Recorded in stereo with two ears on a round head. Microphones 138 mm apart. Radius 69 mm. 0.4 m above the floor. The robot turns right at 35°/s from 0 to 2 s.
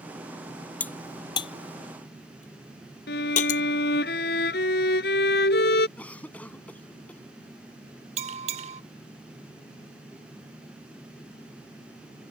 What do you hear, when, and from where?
0.8 s a crack: 10° left (ahead or behind); by 3.6 s 50° left (ahead or behind)
3.1 s a violin: 70° left (ahead or behind)
6.0 s a cough: 10° left (ahead or behind)
8.2 s a bell: 45° right (ahead or behind)